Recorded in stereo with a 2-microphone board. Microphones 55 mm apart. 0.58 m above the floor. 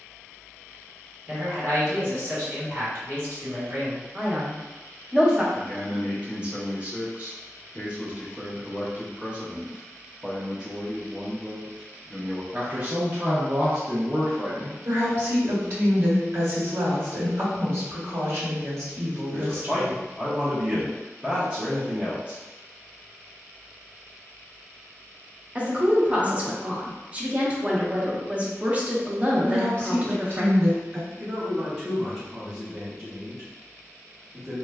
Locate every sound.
1.3 s a man speaking: 45° right (ahead or behind), 1.8 m
4.2 s a man speaking: 10° right (ahead or behind), 0.7 m
5.5 s a man speaking: 20° right (ahead or behind), 1.1 m
12.5 s a man speaking: 25° right (ahead or behind), 0.6 m
14.8 s a woman speaking: 50° right (ahead or behind), 1.5 m
19.3 s a man speaking: 25° right (ahead or behind), 0.9 m
25.6 s a woman speaking: 25° right (ahead or behind), 0.7 m
29.4 s a woman speaking: 45° right (ahead or behind), 1.6 m
31.1 s a man speaking: 15° right (ahead or behind), 1.3 m